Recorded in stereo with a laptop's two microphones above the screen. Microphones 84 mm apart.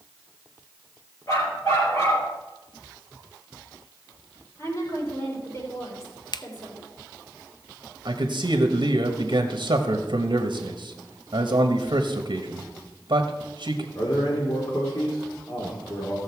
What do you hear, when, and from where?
1.3 s a dog barking: 45° left (ahead or behind), 4.5 m
4.6 s a woman speaking: 40° left (ahead or behind), 3 m
6.3 s a finger snap: 60° left (ahead or behind), 0.5 m
8.1 s a man speaking: 65° right (ahead or behind), 1.1 m
13.9 s a man speaking: 55° left (ahead or behind), 2 m